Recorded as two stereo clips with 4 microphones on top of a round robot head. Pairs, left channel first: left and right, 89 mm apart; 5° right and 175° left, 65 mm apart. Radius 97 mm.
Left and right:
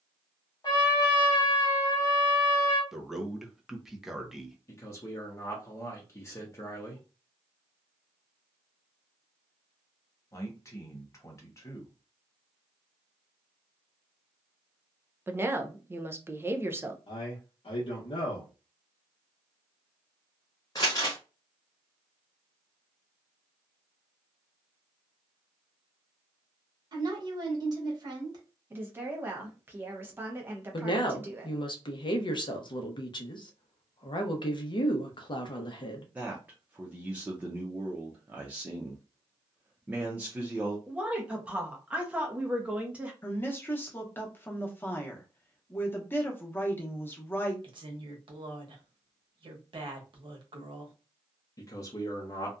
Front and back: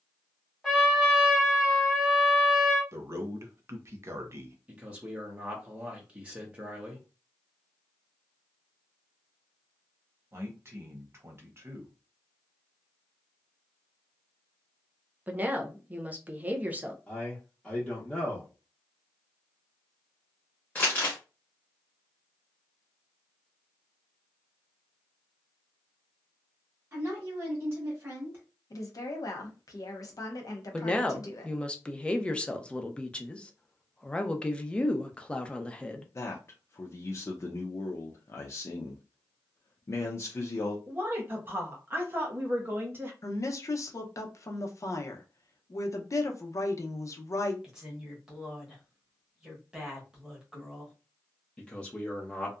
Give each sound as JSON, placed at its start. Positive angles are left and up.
{"t": 0.6, "sound": "a trumpet", "azimuth_deg": 90, "distance_m": 1.2}
{"t": 2.9, "sound": "a man speaking", "azimuth_deg": -175, "distance_m": 0.7}
{"t": 4.7, "sound": "a man speaking", "azimuth_deg": 120, "distance_m": 0.9}
{"t": 10.3, "sound": "a man speaking", "azimuth_deg": 140, "distance_m": 1.1}
{"t": 15.3, "sound": "a woman speaking", "azimuth_deg": -135, "distance_m": 0.6}
{"t": 17.1, "sound": "a man speaking", "azimuth_deg": 75, "distance_m": 0.9}
{"t": 20.8, "sound": "crumpling", "azimuth_deg": 40, "distance_m": 0.7}
{"t": 26.9, "sound": "a woman speaking", "azimuth_deg": -130, "distance_m": 1.3}
{"t": 28.7, "sound": "a woman speaking", "azimuth_deg": -25, "distance_m": 0.8}
{"t": 30.7, "sound": "a woman speaking", "azimuth_deg": 70, "distance_m": 0.7}
{"t": 36.1, "sound": "a man speaking", "azimuth_deg": -25, "distance_m": 0.5}
{"t": 40.9, "sound": "a woman speaking", "azimuth_deg": -160, "distance_m": 0.8}
{"t": 43.2, "sound": "a woman speaking", "azimuth_deg": 25, "distance_m": 0.7}
{"t": 47.6, "sound": "a woman speaking", "azimuth_deg": -105, "distance_m": 1.1}
{"t": 51.6, "sound": "a man speaking", "azimuth_deg": 60, "distance_m": 0.8}